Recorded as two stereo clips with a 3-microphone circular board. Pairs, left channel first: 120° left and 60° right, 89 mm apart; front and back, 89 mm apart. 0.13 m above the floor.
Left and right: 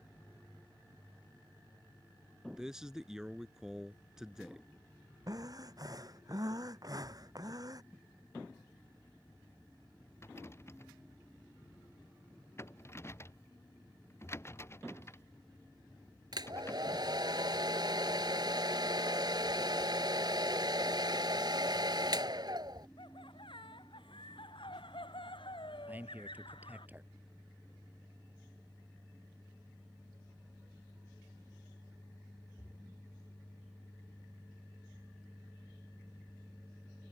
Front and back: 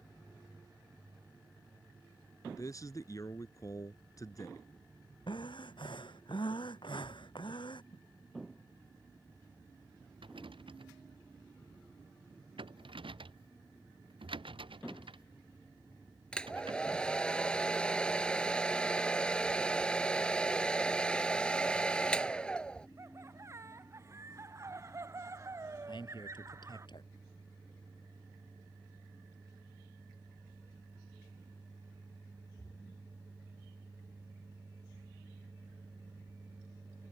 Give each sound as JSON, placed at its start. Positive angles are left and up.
{"t": 2.6, "sound": "a man speaking", "azimuth_deg": 20}
{"t": 5.3, "sound": "breathing", "azimuth_deg": -20}
{"t": 7.9, "sound": "a whoosh", "azimuth_deg": 15}
{"t": 10.2, "sound": "a rattle", "azimuth_deg": 180}
{"t": 16.3, "sound": "a hair dryer", "azimuth_deg": -75}
{"t": 23.0, "sound": "laughter", "azimuth_deg": 125}
{"t": 25.9, "sound": "a man speaking", "azimuth_deg": 5}
{"t": 32.6, "sound": "a splash", "azimuth_deg": 5}